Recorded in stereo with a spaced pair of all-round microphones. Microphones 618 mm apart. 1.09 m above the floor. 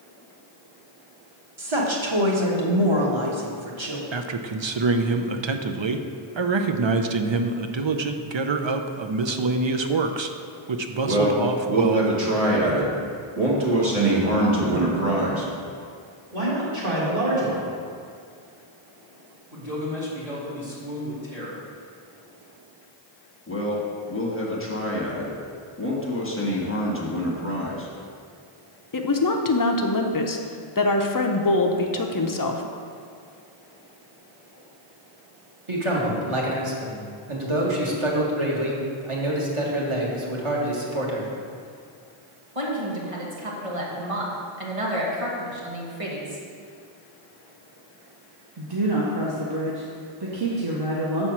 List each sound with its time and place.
1.6 s a woman speaking: 50° right (ahead or behind), 1.4 m
4.1 s a man speaking: 50° right (ahead or behind), 0.5 m
11.0 s a man speaking: 70° right (ahead or behind), 1.6 m
16.3 s a man speaking: 80° right, 3 m
19.5 s a man speaking: 75° right (ahead or behind), 2.5 m
23.5 s a man speaking: 20° left (ahead or behind), 1.4 m
28.9 s a woman speaking: 35° left (ahead or behind), 0.5 m
35.7 s a man speaking: 50° right (ahead or behind), 1.5 m
42.5 s a woman speaking: 60° right (ahead or behind), 1.6 m
48.6 s a woman speaking: 40° right (ahead or behind), 0.9 m